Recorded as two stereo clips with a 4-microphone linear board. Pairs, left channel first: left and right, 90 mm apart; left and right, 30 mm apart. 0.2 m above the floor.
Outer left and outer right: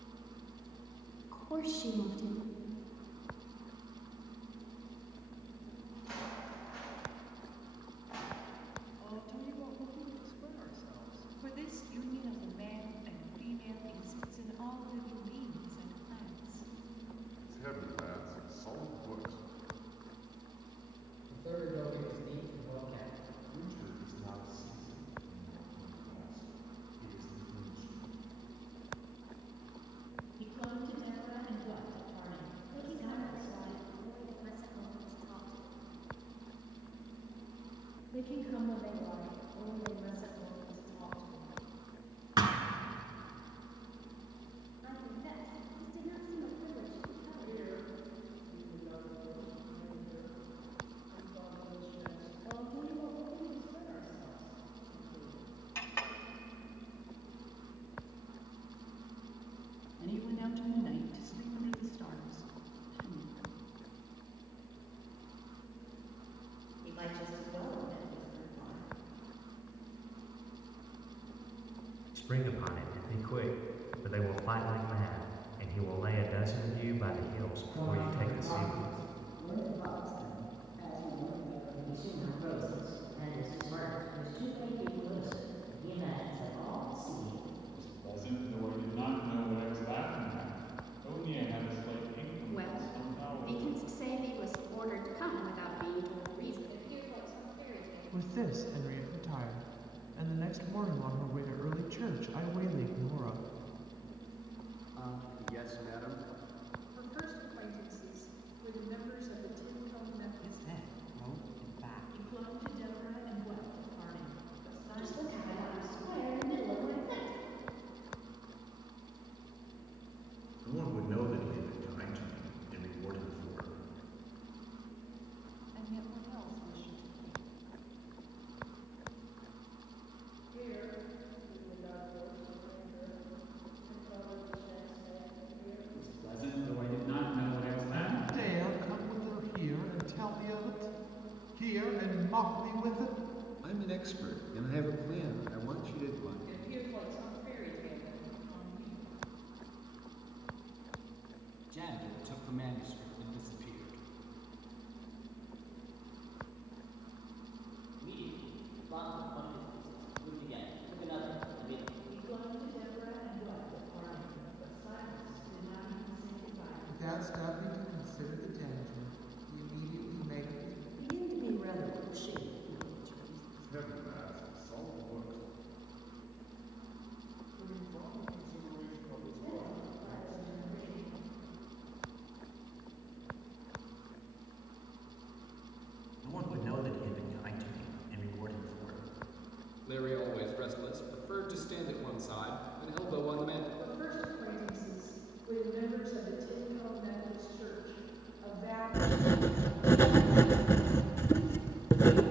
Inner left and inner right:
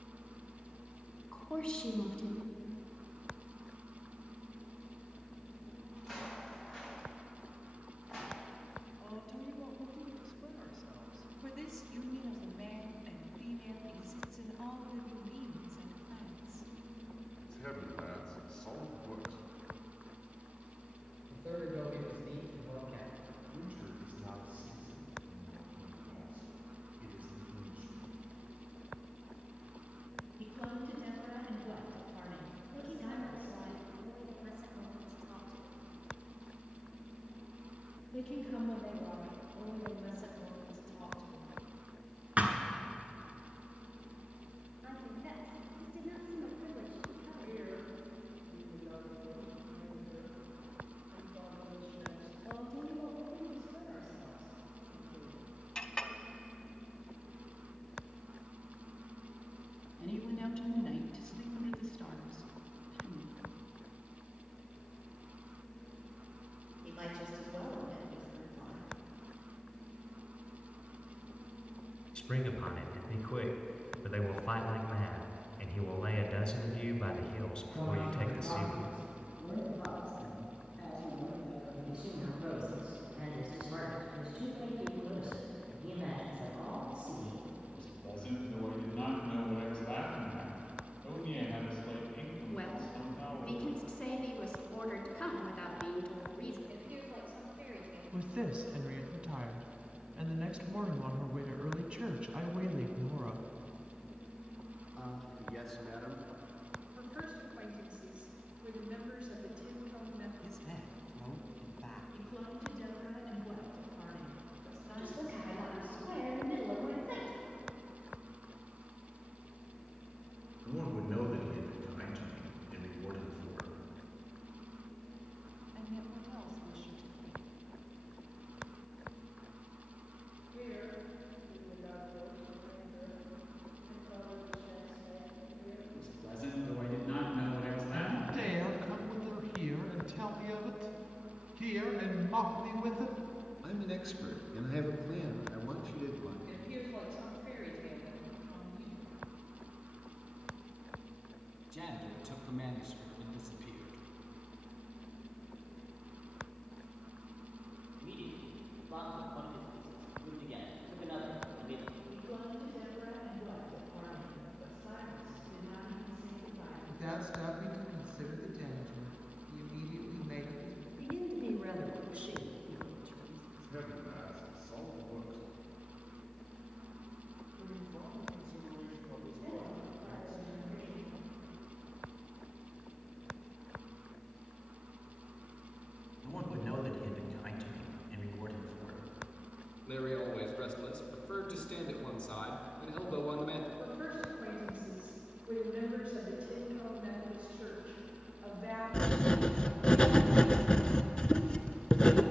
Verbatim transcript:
Of course she loved him. I'll tell you what we'll do to explain ourselves. For this union of the male and female exists in all living beings and plants. It's heaven, lads. It's solid wood. The third dog is neat and well kept. Future is not a season in it is the illusion. He clung to Deborah and wept at parting. Looking up at the sky, hoping it wasn't moment to talk to him. They can come when they like, only they mustn't want to talk to him. I confess, this did not seem a privilege to cover. Here, we got the first manager. I thought of those checks. I'll tell you what we'll do to explain ourselves. And he went out in the night to sleep beneath the stars. He might just as well have been with her father. Spring upon it and be quick, for they will fight like mad, and he will lay a dozen of you by the heels before you take the city. Learn the thoughts then, as you learn that he soon praises, and is disheartened because too many people listen. He imagines that all see. Wasn't, though I did not know what I was laughing at. Only I had a slight inkling well, somehow. Beacon's say he was ordered to come without being told the reason. It appears like some fairy tale. With this, Henriette retired, and the next morning on her way to early church, I waylaid Nora. Uh, yes, madam. Her first acquaintances were the members of the Tin Cone Methodist. His head wrote in fact. He clung to Deborah and wept at parting. Just look at it on the square in the middle of my face. No one would know that he had been kind to me and rewarded him for it. And yet what else was she to think? Here, in the dark woods of Ranger, and follow the checks back here. It was pleasant, though I did not know what I was laughing at. Dare come with her here and tell me of it? Here and mock me with it? I'm an expert, and I have a plan. I want you to admire. It appears like some fairy tale that will come you. Janitor took the manuscript and disappeared. Immediately, Ron moved again, took another, and made he clung to Deborah and wept at parting, but Cyrus did not even say goodbye. Without stopping to consider the janitor, he immediately made it. Begin to be rather pushy. It's heaven, lads. It's solid wood. Putting wrong consideration of his life. No one would know that he had been kind to me and rewarded him for it. Larry, always restless, preferred to stand at one side, an elbow on the mantel. The first acquaintances were the members of the Tin Cone Methodist Church, a valley.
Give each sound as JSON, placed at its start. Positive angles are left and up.
{"t": 1.3, "sound": "a woman speaking", "side_deg": 40, "distance_m": 1.2}
{"t": 6.0, "sound": "footsteps", "side_deg": 0, "distance_m": 5.0}
{"t": 9.0, "sound": "a woman speaking", "side_deg": 5, "distance_m": 1.4}
{"t": 11.4, "sound": "a woman speaking", "side_deg": 10, "distance_m": 1.1}
{"t": 17.4, "sound": "a man speaking", "side_deg": 30, "distance_m": 1.2}
{"t": 21.3, "sound": "a man speaking", "side_deg": -50, "distance_m": 4.0}
{"t": 23.5, "sound": "a man speaking", "side_deg": -45, "distance_m": 3.5}
{"t": 30.4, "sound": "a woman speaking", "side_deg": -65, "distance_m": 4.0}
{"t": 32.7, "sound": "a woman speaking", "side_deg": 5, "distance_m": 1.8}
{"t": 38.1, "sound": "a woman speaking", "side_deg": 15, "distance_m": 3.0}
{"t": 42.4, "sound": "a thud", "side_deg": -55, "distance_m": 1.1}
{"t": 44.8, "sound": "a woman speaking", "side_deg": -45, "distance_m": 3.0}
{"t": 47.4, "sound": "a woman speaking", "side_deg": -50, "distance_m": 4.0}
{"t": 52.4, "sound": "a woman speaking", "side_deg": 15, "distance_m": 3.0}
{"t": 55.8, "sound": "a clink", "side_deg": 30, "distance_m": 0.6}
{"t": 60.0, "sound": "a woman speaking", "side_deg": 35, "distance_m": 1.3}
{"t": 66.8, "sound": "a woman speaking", "side_deg": -25, "distance_m": 3.5}
{"t": 72.2, "sound": "a man speaking", "side_deg": 45, "distance_m": 1.7}
{"t": 77.8, "sound": "a man speaking", "side_deg": -60, "distance_m": 3.0}
{"t": 79.4, "sound": "a man speaking", "side_deg": 40, "distance_m": 3.0}
{"t": 81.9, "sound": "a woman speaking", "side_deg": -25, "distance_m": 2.5}
{"t": 87.7, "sound": "a man speaking", "side_deg": 30, "distance_m": 4.0}
{"t": 92.5, "sound": "a woman speaking", "side_deg": 40, "distance_m": 2.0}
{"t": 96.7, "sound": "a woman speaking", "side_deg": -50, "distance_m": 3.5}
{"t": 98.1, "sound": "a woman speaking", "side_deg": -35, "distance_m": 1.3}
{"t": 105.0, "sound": "a man speaking", "side_deg": 5, "distance_m": 1.6}
{"t": 107.0, "sound": "a woman speaking", "side_deg": -35, "distance_m": 2.0}
{"t": 110.4, "sound": "a man speaking", "side_deg": 20, "distance_m": 1.0}
{"t": 112.1, "sound": "a woman speaking", "side_deg": 10, "distance_m": 1.8}
{"t": 115.0, "sound": "a woman speaking", "side_deg": -50, "distance_m": 4.5}
{"t": 120.7, "sound": "a man speaking", "side_deg": -5, "distance_m": 3.0}
{"t": 125.8, "sound": "a woman speaking", "side_deg": -20, "distance_m": 1.0}
{"t": 130.5, "sound": "a woman speaking", "side_deg": 40, "distance_m": 3.0}
{"t": 135.9, "sound": "a man speaking", "side_deg": 25, "distance_m": 2.5}
{"t": 137.9, "sound": "a man speaking", "side_deg": -30, "distance_m": 1.6}
{"t": 143.6, "sound": "a man speaking", "side_deg": 0, "distance_m": 1.5}
{"t": 146.5, "sound": "a woman speaking", "side_deg": -25, "distance_m": 3.5}
{"t": 151.7, "sound": "a man speaking", "side_deg": -15, "distance_m": 1.3}
{"t": 158.0, "sound": "a man speaking", "side_deg": -35, "distance_m": 3.5}
{"t": 162.1, "sound": "a woman speaking", "side_deg": 30, "distance_m": 3.5}
{"t": 166.9, "sound": "a woman speaking", "side_deg": -35, "distance_m": 1.8}
{"t": 170.8, "sound": "a woman speaking", "side_deg": -40, "distance_m": 1.6}
{"t": 173.5, "sound": "a man speaking", "side_deg": -5, "distance_m": 2.5}
{"t": 177.6, "sound": "a man speaking", "side_deg": -20, "distance_m": 3.0}
{"t": 179.4, "sound": "a woman speaking", "side_deg": -55, "distance_m": 4.0}
{"t": 186.2, "sound": "a man speaking", "side_deg": 30, "distance_m": 1.6}
{"t": 189.9, "sound": "a man speaking", "side_deg": 50, "distance_m": 1.7}
{"t": 193.8, "sound": "a woman speaking", "side_deg": -45, "distance_m": 3.0}
{"t": 198.9, "sound": "writing", "side_deg": 30, "distance_m": 0.5}